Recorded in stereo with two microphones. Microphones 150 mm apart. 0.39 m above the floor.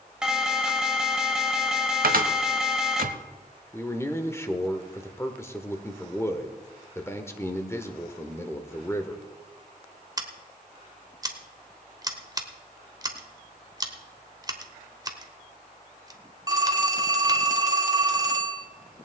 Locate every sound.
0.2 s an alarm: 5° right (ahead or behind), 1.3 m
2.0 s a cupboard door: 70° right (ahead or behind), 1.0 m
3.7 s a man speaking: 15° left (ahead or behind), 1.1 m
10.2 s scissors: 25° right (ahead or behind), 1.2 m
16.5 s a phone ringing: 25° right (ahead or behind), 2 m